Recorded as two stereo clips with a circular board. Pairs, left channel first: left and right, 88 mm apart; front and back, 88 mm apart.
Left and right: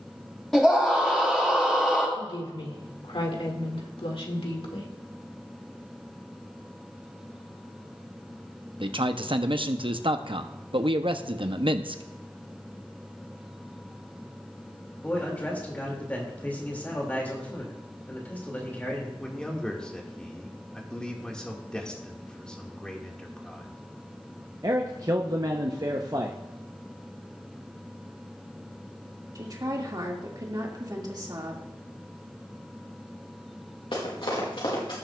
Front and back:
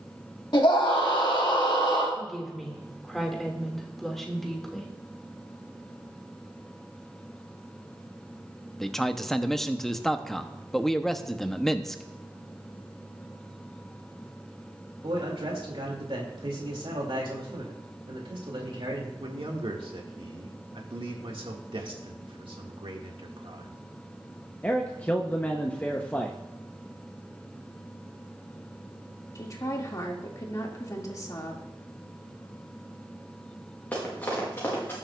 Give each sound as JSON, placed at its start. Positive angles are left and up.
{"t": 0.5, "sound": "a scream", "azimuth_deg": 5, "distance_m": 1.8}
{"t": 2.2, "sound": "a woman speaking", "azimuth_deg": 90, "distance_m": 2.0}
{"t": 8.8, "sound": "a man speaking", "azimuth_deg": -85, "distance_m": 0.8}
{"t": 15.0, "sound": "a man speaking", "azimuth_deg": 160, "distance_m": 2.5}
{"t": 19.2, "sound": "a man speaking", "azimuth_deg": 170, "distance_m": 2.0}
{"t": 24.6, "sound": "a man speaking", "azimuth_deg": -65, "distance_m": 0.8}
{"t": 29.4, "sound": "a woman speaking", "azimuth_deg": -45, "distance_m": 2.0}
{"t": 33.9, "sound": "running footsteps", "azimuth_deg": 75, "distance_m": 5.0}